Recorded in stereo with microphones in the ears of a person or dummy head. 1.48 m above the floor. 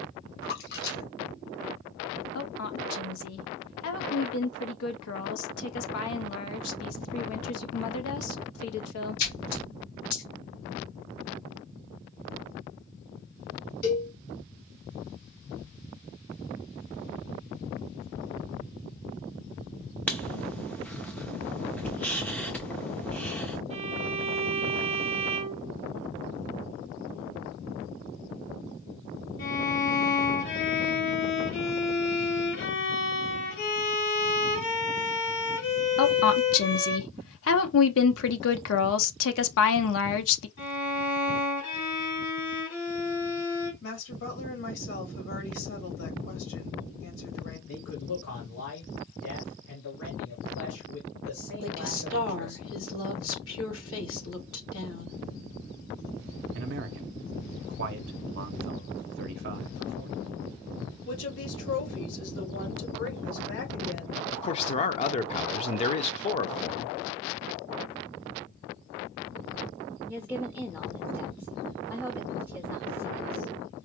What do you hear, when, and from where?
0.4 s a splash: 65° left (ahead or behind), 1.7 m
2.4 s a woman speaking: 75° left (ahead or behind), 0.8 m
9.2 s a splash: 80° left, 2.5 m
13.8 s a cowbell: 60° left (ahead or behind), 2.5 m
20.1 s writing: 10° left (ahead or behind), 0.7 m
23.7 s a violin: 40° right (ahead or behind), 0.5 m
29.4 s a violin: 75° left (ahead or behind), 1.8 m
36.0 s a woman speaking: 80° left, 0.8 m
40.6 s a violin: 70° left (ahead or behind), 3.5 m
43.8 s a woman speaking: 85° left, 2 m
47.7 s a man speaking: 85° left, 1.4 m
51.6 s a woman speaking: 80° left, 2.5 m
56.5 s a man speaking: 60° right (ahead or behind), 0.6 m
61.1 s a woman speaking: 70° left (ahead or behind), 2 m
64.3 s a man speaking: 35° left (ahead or behind), 0.6 m
70.1 s a woman speaking: 10° left (ahead or behind), 0.5 m